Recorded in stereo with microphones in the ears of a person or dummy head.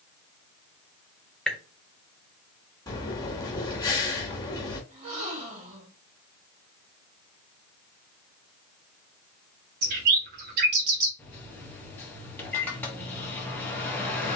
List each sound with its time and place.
1.5 s dripping: centre (ahead or behind), 0.6 m
2.9 s breathing: 15° left (ahead or behind), 1.1 m
4.9 s a gasp: 35° right (ahead or behind), 2.5 m
9.8 s a bird: 55° right (ahead or behind), 1.1 m
11.2 s a microwave: 5° left (ahead or behind), 1.3 m